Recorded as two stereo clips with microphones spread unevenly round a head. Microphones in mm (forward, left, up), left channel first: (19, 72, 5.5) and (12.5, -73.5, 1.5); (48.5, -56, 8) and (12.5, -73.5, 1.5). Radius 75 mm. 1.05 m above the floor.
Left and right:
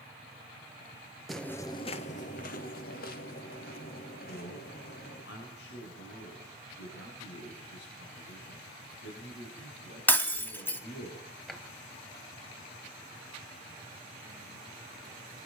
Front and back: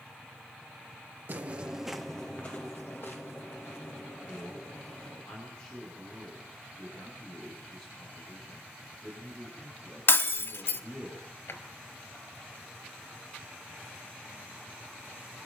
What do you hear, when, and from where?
1.3 s footsteps: 175° left, 1.2 m; by 5.2 s 65° left, 5.5 m
4.2 s a man speaking: 80° left, 10 m
10.1 s breaking glass: 10° left, 2.5 m
11.5 s a drawer: straight ahead, 4.5 m